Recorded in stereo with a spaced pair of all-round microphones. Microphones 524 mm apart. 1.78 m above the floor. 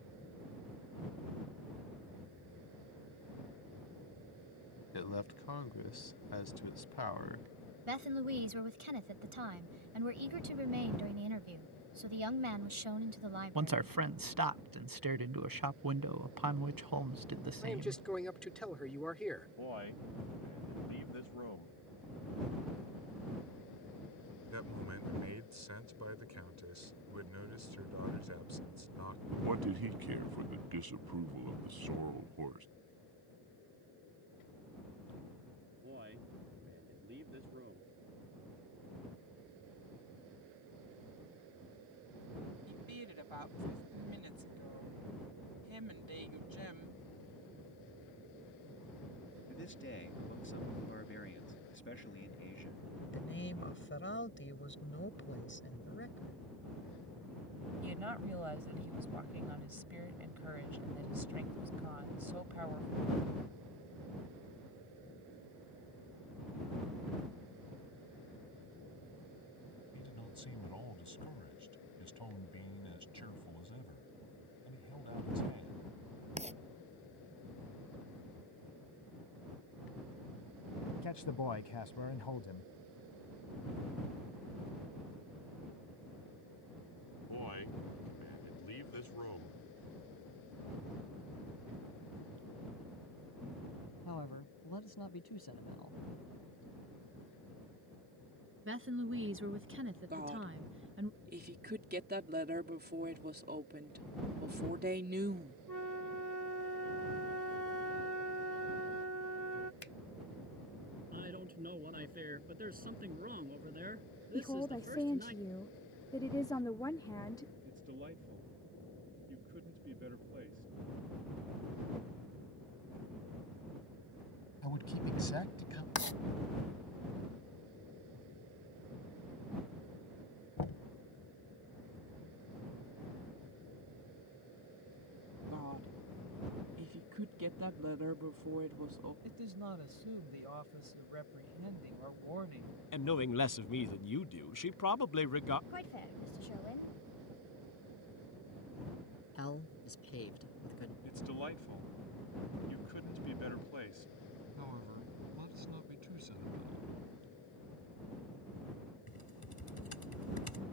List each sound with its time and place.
4.9 s a man speaking: 45° left (ahead or behind)
7.9 s a woman speaking: 65° right (ahead or behind)
13.6 s a man speaking: 40° right (ahead or behind)
17.6 s a man speaking: centre (ahead or behind)
19.6 s a man speaking: 70° left (ahead or behind)
24.5 s a man speaking: 30° right (ahead or behind)
29.3 s a man speaking: 45° right (ahead or behind)
35.8 s a man speaking: 25° right (ahead or behind)
42.7 s a woman speaking: 60° right (ahead or behind)
49.5 s a man speaking: 20° left (ahead or behind)
53.1 s a woman speaking: 20° left (ahead or behind)
57.8 s a woman speaking: 85° right
69.9 s a man speaking: 50° left (ahead or behind)
76.4 s writing: 10° right (ahead or behind)
81.0 s a man speaking: 50° left (ahead or behind)
87.3 s a man speaking: 45° left (ahead or behind)
94.0 s a man speaking: 40° left (ahead or behind)
98.7 s a woman speaking: 25° right (ahead or behind)
100.1 s a woman speaking: 20° right (ahead or behind)
105.7 s a flute: 35° right (ahead or behind)
109.8 s a finger snap: 75° left (ahead or behind)
111.1 s a man speaking: 15° right (ahead or behind)
114.3 s a woman speaking: 5° left (ahead or behind)
117.6 s a man speaking: 20° right (ahead or behind)
124.6 s a man speaking: 60° left (ahead or behind)
126.0 s writing: 40° left (ahead or behind)
130.6 s knocking: 60° left (ahead or behind)
135.5 s a woman speaking: 35° right (ahead or behind)
139.2 s a man speaking: 75° right (ahead or behind)
142.9 s a man speaking: 40° left (ahead or behind)
145.7 s a woman speaking: 70° left (ahead or behind)
149.3 s a man speaking: 25° left (ahead or behind)
151.0 s a man speaking: 55° left (ahead or behind)
154.6 s a man speaking: 55° right (ahead or behind)
159.1 s typing on a keyboard: 70° left (ahead or behind)